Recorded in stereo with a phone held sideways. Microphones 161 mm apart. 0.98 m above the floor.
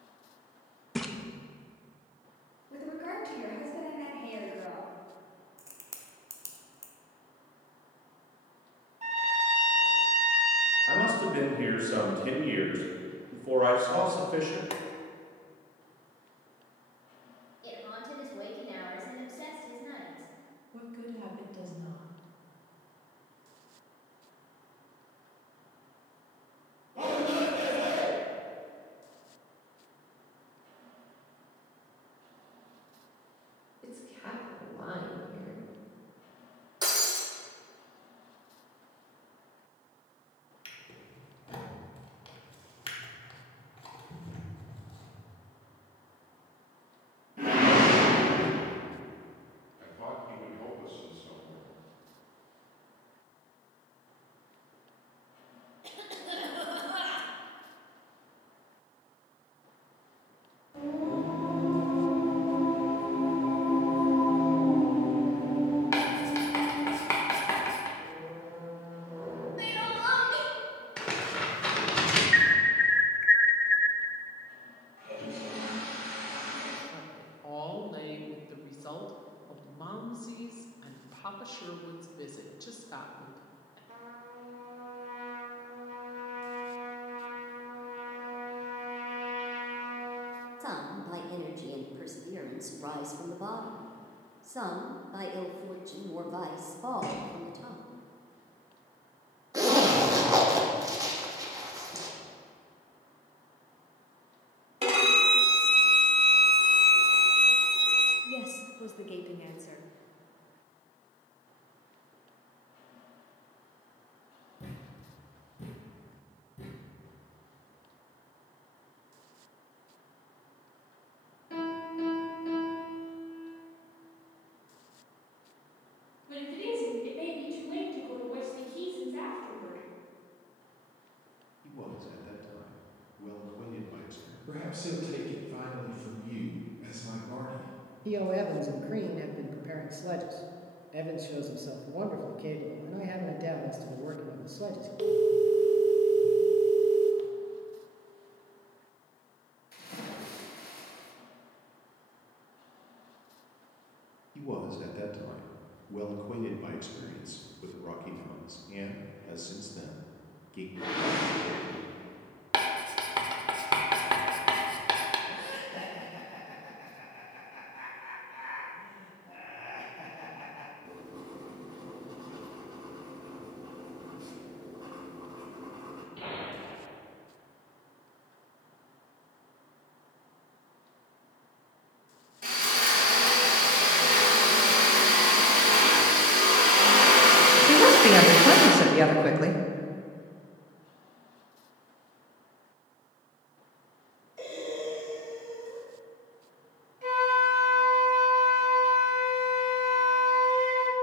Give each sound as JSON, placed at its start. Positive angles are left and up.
{"t": 0.9, "sound": "a splash", "side_deg": 0, "distance_m": 0.6}
{"t": 2.7, "sound": "a woman speaking", "side_deg": 65, "distance_m": 2.0}
{"t": 5.6, "sound": "a crack", "side_deg": -20, "distance_m": 0.7}
{"t": 9.0, "sound": "a trumpet", "side_deg": -45, "distance_m": 0.7}
{"t": 10.9, "sound": "a man speaking", "side_deg": -55, "distance_m": 1.2}
{"t": 14.7, "sound": "boiling", "side_deg": 40, "distance_m": 0.6}
{"t": 17.6, "sound": "a woman speaking", "side_deg": 20, "distance_m": 1.7}
{"t": 20.7, "sound": "a woman speaking", "side_deg": -60, "distance_m": 1.3}
{"t": 26.9, "sound": "a shout", "side_deg": -45, "distance_m": 1.6}
{"t": 33.8, "sound": "a woman speaking", "side_deg": 10, "distance_m": 1.8}
{"t": 36.8, "sound": "breaking glass", "side_deg": -25, "distance_m": 2.0}
{"t": 40.6, "sound": "a drawer", "side_deg": 35, "distance_m": 1.1}
{"t": 47.4, "sound": "a whoosh", "side_deg": -60, "distance_m": 1.6}
{"t": 49.8, "sound": "a man speaking", "side_deg": 70, "distance_m": 2.0}
{"t": 55.8, "sound": "a cough", "side_deg": -40, "distance_m": 1.0}
{"t": 60.7, "sound": "singing", "side_deg": 30, "distance_m": 2.5}
{"t": 65.9, "sound": "writing", "side_deg": 15, "distance_m": 1.0}
{"t": 68.0, "sound": "a squeak", "side_deg": -15, "distance_m": 0.8}
{"t": 69.6, "sound": "crying", "side_deg": 20, "distance_m": 1.7}
{"t": 71.0, "sound": "tearing paper", "side_deg": 5, "distance_m": 1.1}
{"t": 72.3, "sound": "an alarm", "side_deg": 0, "distance_m": 0.7}
{"t": 75.0, "sound": "a toilet flushing", "side_deg": -80, "distance_m": 1.9}
{"t": 76.9, "sound": "a woman speaking", "side_deg": 25, "distance_m": 0.9}
{"t": 83.9, "sound": "a trumpet", "side_deg": -45, "distance_m": 0.9}
{"t": 90.6, "sound": "a woman speaking", "side_deg": -20, "distance_m": 0.8}
{"t": 97.0, "sound": "a splash", "side_deg": 15, "distance_m": 0.8}
{"t": 99.5, "sound": "a zipper", "side_deg": -20, "distance_m": 0.9}
{"t": 104.8, "sound": "a violin", "side_deg": -40, "distance_m": 1.4}
{"t": 108.2, "sound": "a woman speaking", "side_deg": 45, "distance_m": 0.6}
{"t": 114.6, "sound": "a thud", "side_deg": 45, "distance_m": 1.9}
{"t": 121.5, "sound": "a piano", "side_deg": 65, "distance_m": 1.7}
{"t": 126.3, "sound": "a woman speaking", "side_deg": 65, "distance_m": 3.0}
{"t": 131.6, "sound": "a man speaking", "side_deg": 50, "distance_m": 1.3}
{"t": 134.5, "sound": "a man speaking", "side_deg": -55, "distance_m": 1.0}
{"t": 138.1, "sound": "a man speaking", "side_deg": -70, "distance_m": 0.7}
{"t": 145.0, "sound": "a phone ringing", "side_deg": -50, "distance_m": 0.5}
{"t": 149.7, "sound": "a splash", "side_deg": 70, "distance_m": 0.9}
{"t": 154.3, "sound": "a man speaking", "side_deg": 55, "distance_m": 1.0}
{"t": 160.8, "sound": "a whoosh", "side_deg": 25, "distance_m": 1.0}
{"t": 162.5, "sound": "writing", "side_deg": -25, "distance_m": 0.6}
{"t": 165.3, "sound": "laughter", "side_deg": 40, "distance_m": 1.9}
{"t": 170.8, "sound": "writing", "side_deg": -25, "distance_m": 0.7}
{"t": 176.2, "sound": "a gunshot", "side_deg": 35, "distance_m": 2.5}
{"t": 182.4, "sound": "sawing", "side_deg": -60, "distance_m": 1.5}
{"t": 187.7, "sound": "a woman speaking", "side_deg": -5, "distance_m": 0.8}
{"t": 194.4, "sound": "breathing", "side_deg": 25, "distance_m": 2.0}
{"t": 197.0, "sound": "a flute", "side_deg": -55, "distance_m": 1.8}